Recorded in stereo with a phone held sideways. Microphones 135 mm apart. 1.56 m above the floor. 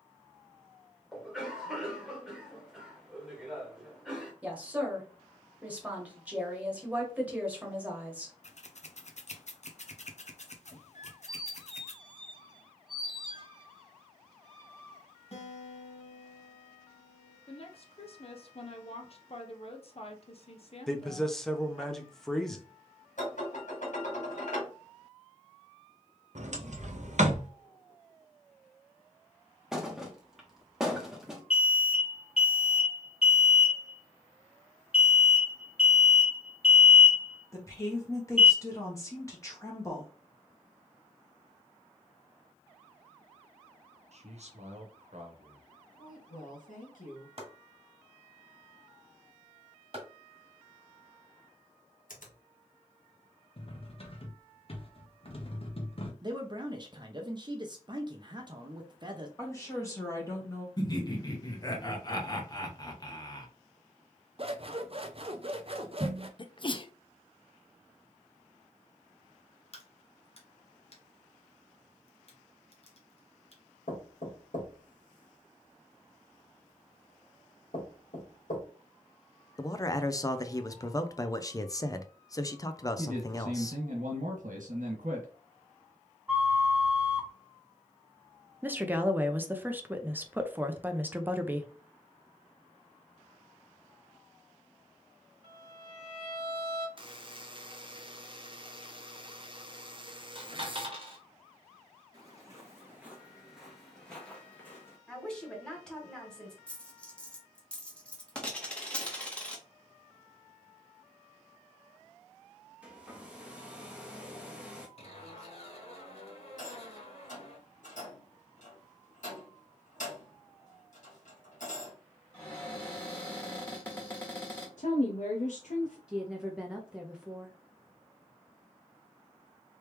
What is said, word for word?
Yes, sir, responded Jerry as he wiped the tears from his eyes. The next Christmas, when I walked by the roadside to see Santa, they possess several magic phrases. The pavement they stood on seemed to tremble. She smiled proudly. Quite well, thank you. They were brownish, kind of, and she had a spiking hat on with feathers. I'm sure, sir, I don't know. The water adder saw that he was provoked by what she had said, so she talked about he something else. He did the same thing in one more place and then quit. Mister Galloway was the first witness put forth by Mister Butterby. I wish you would not talk nonsense. Tell me where your strength. He had never been up there before.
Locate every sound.
1.1 s a cough: 5° right (ahead or behind), 1.7 m
4.4 s a woman speaking: 10° right (ahead or behind), 1.5 m
8.4 s scissors: 60° left (ahead or behind), 0.6 m
10.9 s a squeak: 35° right (ahead or behind), 0.9 m
15.3 s a guitar: 50° left (ahead or behind), 2 m
17.5 s a woman speaking: 50° left (ahead or behind), 0.9 m
20.9 s a man speaking: 5° left (ahead or behind), 0.8 m
23.2 s dishes clattering: 70° left (ahead or behind), 2 m
26.4 s a sliding door: 60° right (ahead or behind), 0.7 m
29.7 s a thud: 5° right (ahead or behind), 1.0 m
31.5 s an alarm: 50° left (ahead or behind), 1.4 m
37.5 s a woman speaking: 25° left (ahead or behind), 1.0 m
44.1 s a man speaking: 55° right (ahead or behind), 1.1 m
45.9 s a woman speaking: 75° left (ahead or behind), 2 m
47.4 s chopping: 45° right (ahead or behind), 1.8 m
52.1 s a finger snap: 80° left, 2 m
53.6 s cutlery clinking: 45° left (ahead or behind), 1.0 m
56.2 s a man speaking: 35° right (ahead or behind), 0.6 m
59.4 s a woman speaking: 20° left (ahead or behind), 1.5 m
60.8 s laughter: 30° left (ahead or behind), 1.0 m
64.4 s scissors: 45° right (ahead or behind), 0.6 m
66.4 s a sneeze: 40° left (ahead or behind), 0.5 m
69.7 s a crack: 50° left (ahead or behind), 1.1 m
73.9 s knocking: 75° left (ahead or behind), 1.8 m
79.6 s a man speaking: 25° left (ahead or behind), 0.5 m
83.0 s a man speaking: 75° right (ahead or behind), 1.7 m
86.3 s a flute: 10° right (ahead or behind), 1.0 m
88.6 s a woman speaking: 15° right (ahead or behind), 0.6 m
95.4 s a violin: 40° right (ahead or behind), 1.8 m
97.0 s a buzzer: 40° right (ahead or behind), 0.6 m
100.3 s a dropped coin: 40° right (ahead or behind), 1.2 m
102.1 s footsteps: 25° right (ahead or behind), 1.7 m; by 105.0 s 20° left (ahead or behind), 1.7 m
105.1 s a woman speaking: 5° left (ahead or behind), 1.7 m
106.7 s a dropped coin: 10° left (ahead or behind), 1.2 m
112.8 s a hair dryer: 10° right (ahead or behind), 1.0 m
115.0 s a zipper: 50° left (ahead or behind), 2 m
116.6 s a rattle: 70° left (ahead or behind), 1.7 m
122.3 s a cupboard door: 15° left (ahead or behind), 1.7 m
124.8 s a woman speaking: 65° left (ahead or behind), 0.6 m
126.1 s a woman speaking: 5° right (ahead or behind), 0.6 m